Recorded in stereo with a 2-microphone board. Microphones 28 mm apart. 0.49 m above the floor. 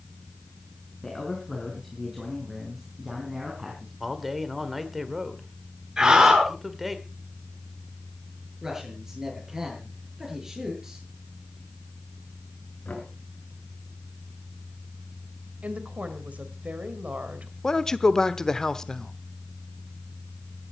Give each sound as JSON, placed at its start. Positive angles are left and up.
{"t": 1.0, "sound": "a man speaking", "side_deg": 5, "distance_m": 4.5}
{"t": 4.0, "sound": "a man speaking", "side_deg": -10, "distance_m": 2.0}
{"t": 6.0, "sound": "a scream", "side_deg": -25, "distance_m": 8.5}
{"t": 8.6, "sound": "a man speaking", "side_deg": -20, "distance_m": 8.0}
{"t": 12.8, "sound": "knocking", "side_deg": 60, "distance_m": 5.0}
{"t": 15.6, "sound": "a woman speaking", "side_deg": -60, "distance_m": 3.0}
{"t": 17.6, "sound": "a man speaking", "side_deg": 20, "distance_m": 1.0}